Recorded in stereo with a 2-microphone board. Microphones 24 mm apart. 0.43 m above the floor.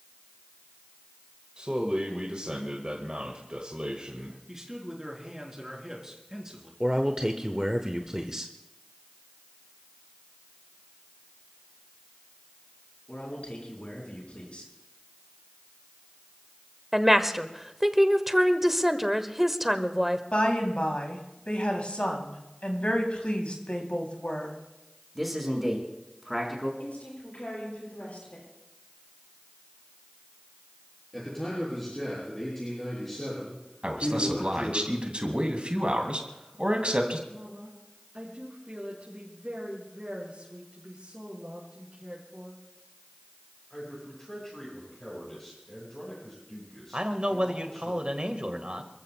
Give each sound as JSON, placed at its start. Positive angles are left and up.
{"t": 1.6, "sound": "a man speaking", "side_deg": -45, "distance_m": 1.9}
{"t": 4.5, "sound": "a man speaking", "side_deg": -25, "distance_m": 4.5}
{"t": 6.8, "sound": "a man speaking", "side_deg": -25, "distance_m": 0.9}
{"t": 13.1, "sound": "a man speaking", "side_deg": 55, "distance_m": 4.5}
{"t": 16.9, "sound": "a woman speaking", "side_deg": -10, "distance_m": 1.2}
{"t": 20.3, "sound": "a woman speaking", "side_deg": 60, "distance_m": 3.5}
{"t": 25.1, "sound": "a man speaking", "side_deg": 0, "distance_m": 4.5}
{"t": 26.8, "sound": "a woman speaking", "side_deg": 75, "distance_m": 8.0}
{"t": 31.1, "sound": "a man speaking", "side_deg": 15, "distance_m": 7.0}
{"t": 33.8, "sound": "a man speaking", "side_deg": -55, "distance_m": 2.5}
{"t": 37.3, "sound": "a woman speaking", "side_deg": -55, "distance_m": 5.0}
{"t": 43.7, "sound": "a man speaking", "side_deg": 25, "distance_m": 9.5}
{"t": 46.9, "sound": "a man speaking", "side_deg": -50, "distance_m": 1.9}